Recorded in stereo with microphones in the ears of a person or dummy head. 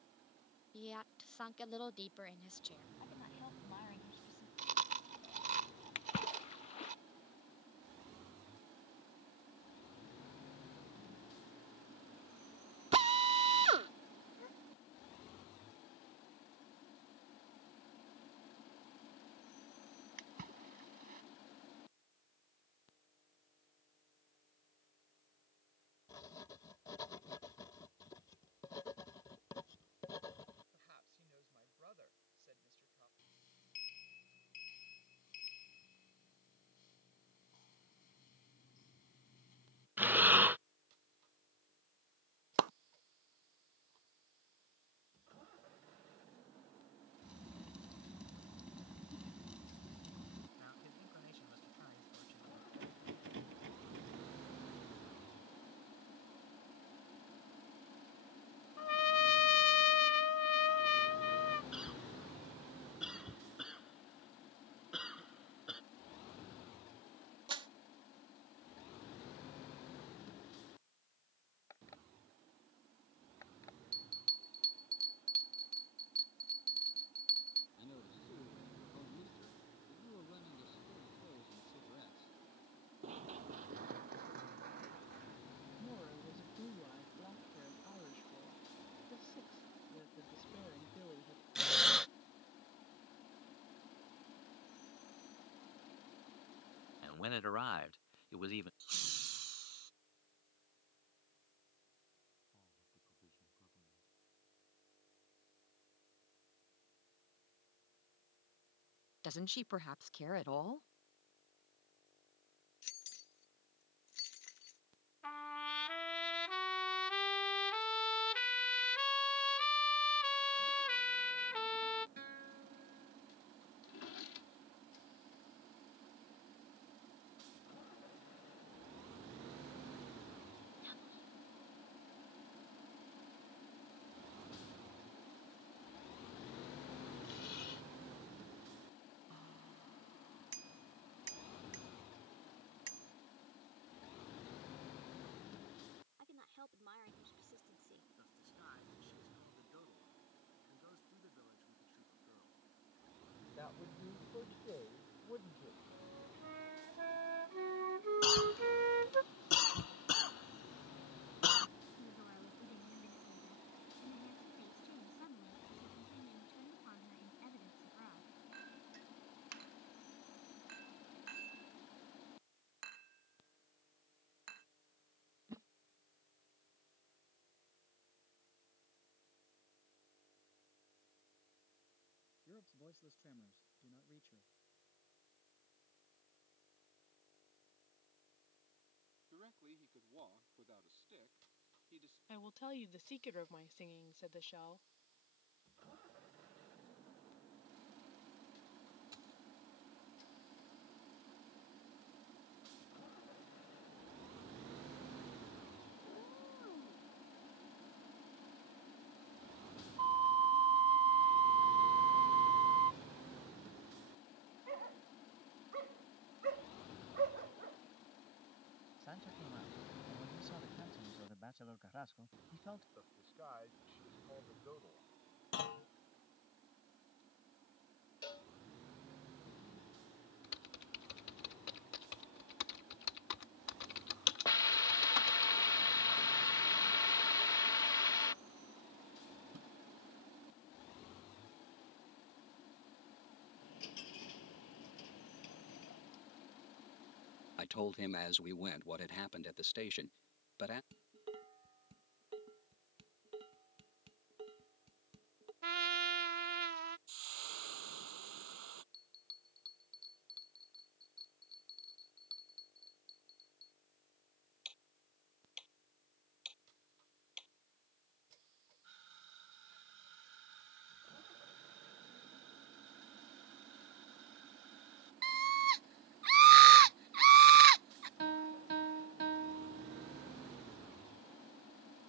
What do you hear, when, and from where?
0.7 s a woman speaking: centre (ahead or behind)
3.0 s a woman speaking: 45° left (ahead or behind)
4.6 s chewing: 40° right (ahead or behind)
6.0 s a splash: 35° left (ahead or behind)
12.9 s a drill: 30° right (ahead or behind)
14.4 s a gasp: 50° left (ahead or behind)
20.2 s a splash: 45° right (ahead or behind)
26.1 s writing: 20° left (ahead or behind)
30.7 s a woman speaking: 55° right (ahead or behind)
33.2 s a sliding door: 45° left (ahead or behind)
40.0 s breathing: 5° right (ahead or behind)
42.6 s a splash: 75° right (ahead or behind)
47.2 s a crack: 5° right (ahead or behind)
50.6 s a man speaking: 85° right
52.7 s a rattle: 65° right (ahead or behind)
58.8 s a trumpet: 85° left
61.7 s a cough: centre (ahead or behind)
67.5 s a clap: 25° right (ahead or behind)
71.7 s an alarm clock: 20° left (ahead or behind)
73.9 s a bell: 40° right (ahead or behind)
77.8 s a man speaking: 25° left (ahead or behind)
83.0 s running footsteps: 30° right (ahead or behind); by 85.4 s 50° right (ahead or behind)
85.8 s a woman speaking: 5° left (ahead or behind)
91.5 s breathing: centre (ahead or behind)
97.0 s a man speaking: 80° left
98.8 s laughter: 85° right
102.5 s a man speaking: 20° left (ahead or behind)
109.2 s a woman speaking: 70° left (ahead or behind)
112.8 s keys jangling: 60° left (ahead or behind)
115.2 s a trumpet: 5° left (ahead or behind)
122.2 s a guitar: 45° right (ahead or behind)
123.8 s a drawer: 70° left (ahead or behind)
130.8 s whispering: 5° right (ahead or behind)
137.2 s breathing: 55° left (ahead or behind)
139.3 s a bicycle bell: 85° right
146.2 s a woman speaking: 55° right (ahead or behind)
148.2 s a man speaking: 75° right (ahead or behind)
153.6 s a man speaking: 10° left (ahead or behind)
155.9 s a flute: 55° right (ahead or behind)
158.2 s a cough: 75° left (ahead or behind)
162.0 s a woman speaking: 55° left (ahead or behind)
168.5 s a clink: 50° right (ahead or behind)
175.5 s a whoosh: 15° right (ahead or behind)
182.5 s a man speaking: 10° left (ahead or behind)
189.3 s a man speaking: 35° right (ahead or behind)
192.3 s a woman speaking: 35° left (ahead or behind)
199.1 s a dropped coin: 20° right (ahead or behind)
206.1 s a cat meowing: 55° left (ahead or behind)
210.0 s a flute: 25° right (ahead or behind)
214.7 s a dog barking: 55° right (ahead or behind)
219.0 s a man speaking: 5° right (ahead or behind)
222.9 s a man speaking: 5° right (ahead or behind)
225.5 s a clunk: 60° left (ahead or behind)
228.2 s a cowbell: 25° left (ahead or behind)
230.4 s typing on a keyboard: 70° left (ahead or behind)
234.4 s a hiss: 20° left (ahead or behind)
239.5 s a thud: 80° right
243.6 s a dropped coin: 75° left (ahead or behind)
247.6 s a man speaking: 40° left (ahead or behind)
250.9 s dishes clattering: 25° right (ahead or behind)
255.6 s a trumpet: 50° right (ahead or behind)
257.1 s frying: 70° right (ahead or behind)
258.9 s a bell: 20° right (ahead or behind)
264.6 s ticking: 5° right (ahead or behind)
268.8 s crushing: 75° right (ahead or behind)
275.2 s a scream: 50° right (ahead or behind)
278.2 s a piano: 55° right (ahead or behind)